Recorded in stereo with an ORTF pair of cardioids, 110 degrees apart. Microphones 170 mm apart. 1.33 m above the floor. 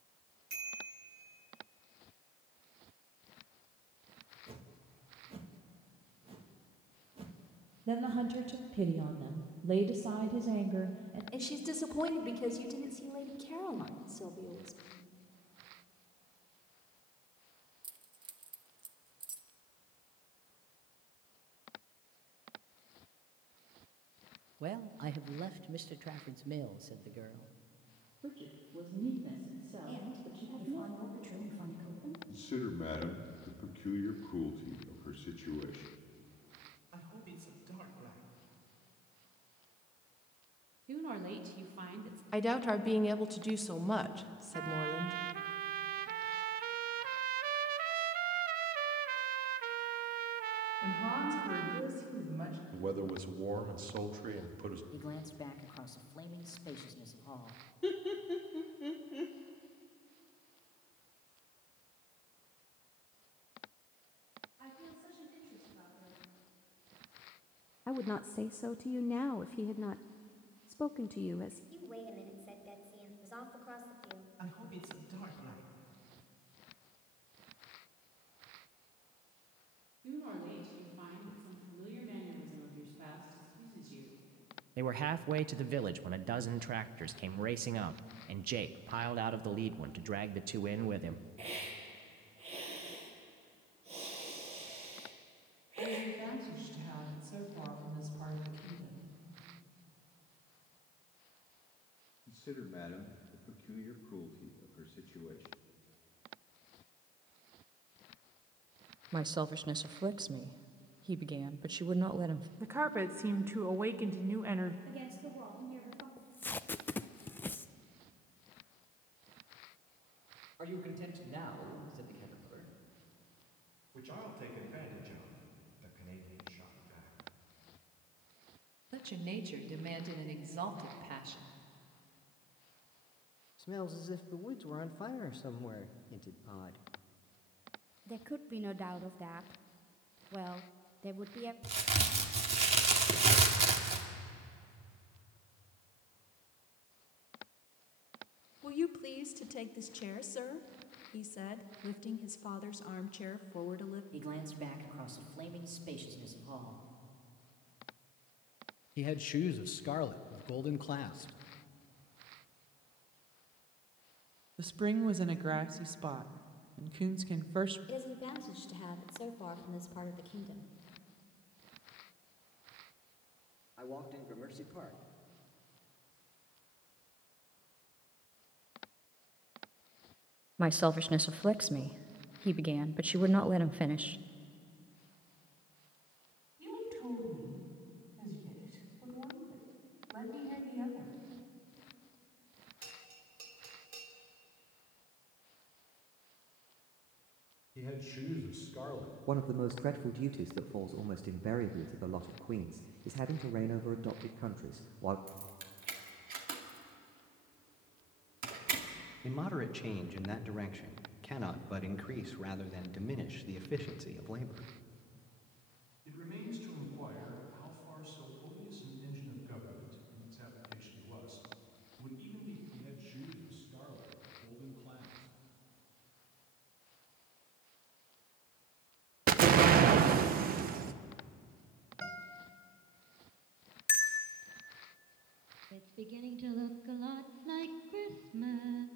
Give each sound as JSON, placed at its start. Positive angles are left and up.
{"t": 0.5, "sound": "a bicycle bell", "azimuth_deg": -70, "distance_m": 9.5}
{"t": 4.5, "sound": "a whoosh", "azimuth_deg": -35, "distance_m": 1.9}
{"t": 7.9, "sound": "a woman speaking", "azimuth_deg": -40, "distance_m": 1.3}
{"t": 11.3, "sound": "a woman speaking", "azimuth_deg": 5, "distance_m": 3.0}
{"t": 17.8, "sound": "keys jangling", "azimuth_deg": -30, "distance_m": 0.9}
{"t": 24.6, "sound": "a man speaking", "azimuth_deg": -60, "distance_m": 1.0}
{"t": 28.2, "sound": "a woman speaking", "azimuth_deg": -30, "distance_m": 3.0}
{"t": 29.9, "sound": "a woman speaking", "azimuth_deg": -50, "distance_m": 7.5}
{"t": 32.3, "sound": "a man speaking", "azimuth_deg": 30, "distance_m": 1.9}
{"t": 36.9, "sound": "a man speaking", "azimuth_deg": -65, "distance_m": 5.0}
{"t": 40.9, "sound": "a woman speaking", "azimuth_deg": -55, "distance_m": 2.5}
{"t": 42.3, "sound": "a woman speaking", "azimuth_deg": 0, "distance_m": 1.6}
{"t": 44.5, "sound": "a trumpet", "azimuth_deg": -60, "distance_m": 0.6}
{"t": 50.8, "sound": "a woman speaking", "azimuth_deg": -50, "distance_m": 6.0}
{"t": 52.7, "sound": "a man speaking", "azimuth_deg": -55, "distance_m": 2.0}
{"t": 54.9, "sound": "a man speaking", "azimuth_deg": 25, "distance_m": 2.0}
{"t": 57.8, "sound": "laughter", "azimuth_deg": 5, "distance_m": 2.5}
{"t": 64.6, "sound": "a woman speaking", "azimuth_deg": -60, "distance_m": 7.5}
{"t": 67.9, "sound": "a woman speaking", "azimuth_deg": 10, "distance_m": 0.6}
{"t": 71.7, "sound": "a woman speaking", "azimuth_deg": -5, "distance_m": 4.0}
{"t": 74.4, "sound": "a man speaking", "azimuth_deg": -70, "distance_m": 7.5}
{"t": 80.0, "sound": "a woman speaking", "azimuth_deg": -60, "distance_m": 4.0}
{"t": 84.8, "sound": "a man speaking", "azimuth_deg": -60, "distance_m": 0.8}
{"t": 91.4, "sound": "a hiss", "azimuth_deg": -40, "distance_m": 5.5}
{"t": 95.8, "sound": "a woman speaking", "azimuth_deg": -65, "distance_m": 8.5}
{"t": 102.3, "sound": "a man speaking", "azimuth_deg": 20, "distance_m": 1.7}
{"t": 109.1, "sound": "a woman speaking", "azimuth_deg": -25, "distance_m": 0.8}
{"t": 112.6, "sound": "a woman speaking", "azimuth_deg": -15, "distance_m": 1.3}
{"t": 114.8, "sound": "a woman speaking", "azimuth_deg": -60, "distance_m": 3.0}
{"t": 116.2, "sound": "tape being pulled", "azimuth_deg": 10, "distance_m": 0.6}
{"t": 120.6, "sound": "a man speaking", "azimuth_deg": -50, "distance_m": 5.0}
{"t": 123.9, "sound": "a man speaking", "azimuth_deg": -65, "distance_m": 6.5}
{"t": 128.9, "sound": "a woman speaking", "azimuth_deg": -60, "distance_m": 2.5}
{"t": 133.6, "sound": "a man speaking", "azimuth_deg": 25, "distance_m": 1.0}
{"t": 138.1, "sound": "a woman speaking", "azimuth_deg": -10, "distance_m": 0.8}
{"t": 141.6, "sound": "a crack", "azimuth_deg": -40, "distance_m": 2.0}
{"t": 148.6, "sound": "a woman speaking", "azimuth_deg": 50, "distance_m": 1.3}
{"t": 154.1, "sound": "a man speaking", "azimuth_deg": -50, "distance_m": 3.0}
{"t": 159.0, "sound": "a man speaking", "azimuth_deg": 60, "distance_m": 1.0}
{"t": 164.6, "sound": "a woman speaking", "azimuth_deg": -30, "distance_m": 1.0}
{"t": 167.9, "sound": "a woman speaking", "azimuth_deg": 35, "distance_m": 2.0}
{"t": 173.8, "sound": "a man speaking", "azimuth_deg": 0, "distance_m": 2.5}
{"t": 180.6, "sound": "a woman speaking", "azimuth_deg": -10, "distance_m": 0.7}
{"t": 186.6, "sound": "a woman speaking", "azimuth_deg": -20, "distance_m": 8.0}
{"t": 192.8, "sound": "a bell", "azimuth_deg": -60, "distance_m": 4.0}
{"t": 197.8, "sound": "a man speaking", "azimuth_deg": 5, "distance_m": 3.0}
{"t": 199.3, "sound": "a man speaking", "azimuth_deg": -65, "distance_m": 0.8}
{"t": 205.3, "sound": "keys jangling", "azimuth_deg": -60, "distance_m": 2.0}
{"t": 209.2, "sound": "a man speaking", "azimuth_deg": 0, "distance_m": 1.7}
{"t": 216.1, "sound": "a man speaking", "azimuth_deg": -65, "distance_m": 9.5}
{"t": 222.7, "sound": "a man speaking", "azimuth_deg": -45, "distance_m": 6.5}
{"t": 229.3, "sound": "an explosion", "azimuth_deg": -60, "distance_m": 0.9}
{"t": 232.0, "sound": "a guitar", "azimuth_deg": 5, "distance_m": 3.0}
{"t": 233.9, "sound": "a bell", "azimuth_deg": 15, "distance_m": 2.0}
{"t": 235.7, "sound": "singing", "azimuth_deg": -60, "distance_m": 1.2}